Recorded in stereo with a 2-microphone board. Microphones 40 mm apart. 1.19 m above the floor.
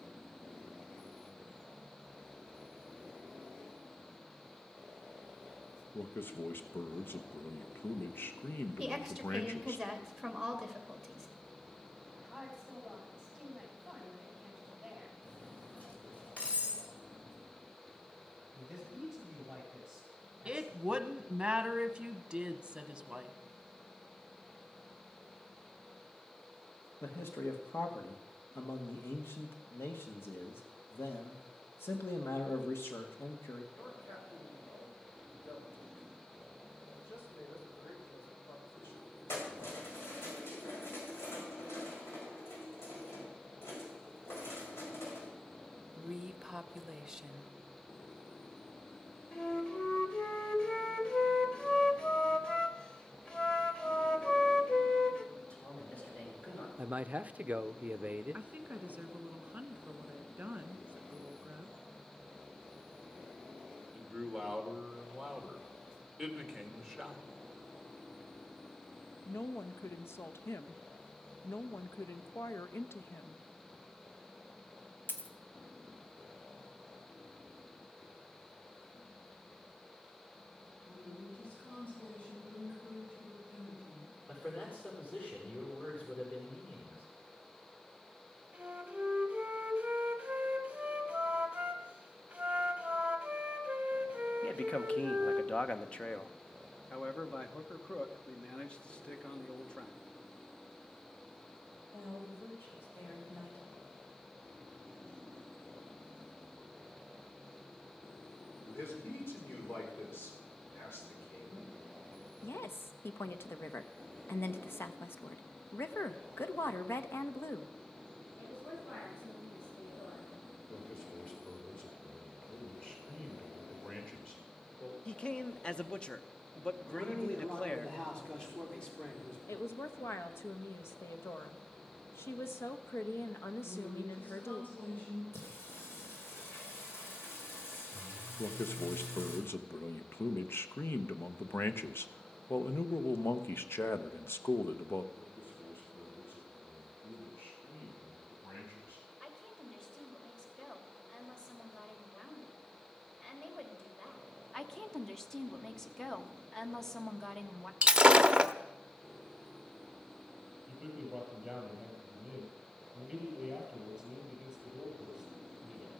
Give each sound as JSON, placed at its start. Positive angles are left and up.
{"t": 5.9, "sound": "a man speaking", "side_deg": 60, "distance_m": 1.0}
{"t": 8.8, "sound": "a woman speaking", "side_deg": -5, "distance_m": 2.5}
{"t": 12.1, "sound": "a woman speaking", "side_deg": 0, "distance_m": 6.5}
{"t": 15.2, "sound": "cutlery clinking", "side_deg": 35, "distance_m": 3.0}
{"t": 18.5, "sound": "a man speaking", "side_deg": 0, "distance_m": 6.0}
{"t": 20.4, "sound": "a woman speaking", "side_deg": -20, "distance_m": 1.1}
{"t": 27.0, "sound": "a man speaking", "side_deg": 75, "distance_m": 1.7}
{"t": 33.7, "sound": "a man speaking", "side_deg": 75, "distance_m": 5.0}
{"t": 39.3, "sound": "keys jangling", "side_deg": 85, "distance_m": 5.0}
{"t": 46.0, "sound": "a woman speaking", "side_deg": -10, "distance_m": 0.9}
{"t": 49.3, "sound": "a flute", "side_deg": 20, "distance_m": 1.3}
{"t": 55.3, "sound": "a man speaking", "side_deg": 35, "distance_m": 6.0}
{"t": 56.8, "sound": "a man speaking", "side_deg": -35, "distance_m": 0.6}
{"t": 58.3, "sound": "a woman speaking", "side_deg": -40, "distance_m": 1.2}
{"t": 63.9, "sound": "a man speaking", "side_deg": 0, "distance_m": 2.5}
{"t": 69.2, "sound": "a woman speaking", "side_deg": 80, "distance_m": 0.7}
{"t": 75.1, "sound": "a dropped coin", "side_deg": 60, "distance_m": 1.3}
{"t": 80.8, "sound": "a woman speaking", "side_deg": 35, "distance_m": 7.5}
{"t": 84.3, "sound": "a man speaking", "side_deg": 40, "distance_m": 6.0}
{"t": 88.5, "sound": "a flute", "side_deg": -30, "distance_m": 1.2}
{"t": 94.4, "sound": "a man speaking", "side_deg": 30, "distance_m": 1.0}
{"t": 96.9, "sound": "a man speaking", "side_deg": 25, "distance_m": 1.3}
{"t": 101.9, "sound": "a woman speaking", "side_deg": 65, "distance_m": 6.0}
{"t": 108.6, "sound": "a man speaking", "side_deg": 65, "distance_m": 4.5}
{"t": 112.4, "sound": "a woman speaking", "side_deg": 70, "distance_m": 1.0}
{"t": 118.4, "sound": "a woman speaking", "side_deg": 70, "distance_m": 9.5}
{"t": 120.7, "sound": "a man speaking", "side_deg": 25, "distance_m": 3.5}
{"t": 125.0, "sound": "a man speaking", "side_deg": 25, "distance_m": 0.7}
{"t": 126.9, "sound": "a man speaking", "side_deg": 20, "distance_m": 4.0}
{"t": 129.5, "sound": "a woman speaking", "side_deg": 85, "distance_m": 1.0}
{"t": 133.6, "sound": "a woman speaking", "side_deg": 45, "distance_m": 5.0}
{"t": 135.3, "sound": "singing", "side_deg": 85, "distance_m": 4.0}
{"t": 138.4, "sound": "a man speaking", "side_deg": 70, "distance_m": 0.9}
{"t": 145.1, "sound": "a man speaking", "side_deg": 75, "distance_m": 7.5}
{"t": 149.2, "sound": "a woman speaking", "side_deg": 20, "distance_m": 3.0}
{"t": 154.5, "sound": "a woman speaking", "side_deg": 10, "distance_m": 1.2}
{"t": 157.8, "sound": "breaking glass", "side_deg": -25, "distance_m": 0.7}
{"t": 160.7, "sound": "a man speaking", "side_deg": -15, "distance_m": 6.0}